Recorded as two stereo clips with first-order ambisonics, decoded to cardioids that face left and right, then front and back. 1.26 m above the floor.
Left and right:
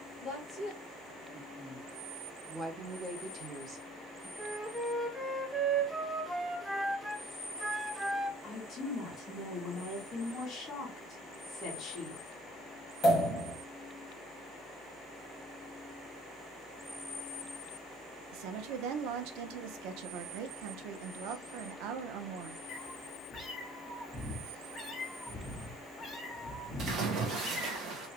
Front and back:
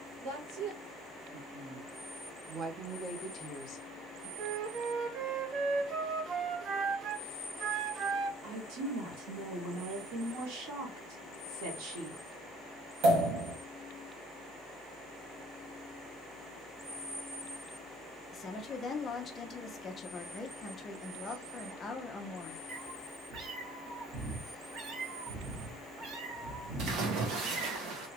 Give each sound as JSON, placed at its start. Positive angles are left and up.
{"t": 0.2, "sound": "a woman speaking", "azimuth_deg": 160, "distance_m": 1.8}
{"t": 4.4, "sound": "a flute", "azimuth_deg": -175, "distance_m": 0.5}
{"t": 8.4, "sound": "a woman speaking", "azimuth_deg": 160, "distance_m": 1.6}
{"t": 13.0, "sound": "a pop", "azimuth_deg": 155, "distance_m": 1.8}
{"t": 18.3, "sound": "a woman speaking", "azimuth_deg": -70, "distance_m": 0.7}
{"t": 22.7, "sound": "a cat meowing", "azimuth_deg": 150, "distance_m": 0.9}
{"t": 26.8, "sound": "a splash", "azimuth_deg": -140, "distance_m": 1.1}